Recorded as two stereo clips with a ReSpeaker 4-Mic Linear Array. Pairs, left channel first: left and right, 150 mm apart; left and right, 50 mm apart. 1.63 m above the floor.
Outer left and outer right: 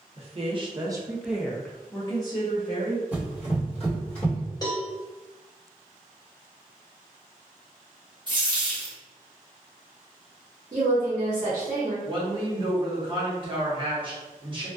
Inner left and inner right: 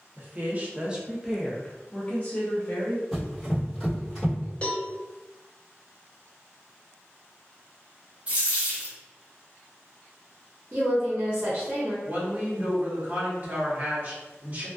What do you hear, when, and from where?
0.2 s a woman speaking: 45° right (ahead or behind), 0.8 m; by 3.0 s 35° left (ahead or behind), 1.2 m
3.1 s running footsteps: 10° right (ahead or behind), 1.8 m; by 4.4 s 10° left (ahead or behind), 1.8 m
4.6 s a cowbell: 25° left (ahead or behind), 0.7 m
8.3 s a dropped coin: 30° right (ahead or behind), 1.1 m
10.7 s a woman speaking: 50° right (ahead or behind), 1.0 m
12.1 s a woman speaking: 35° right (ahead or behind), 1.1 m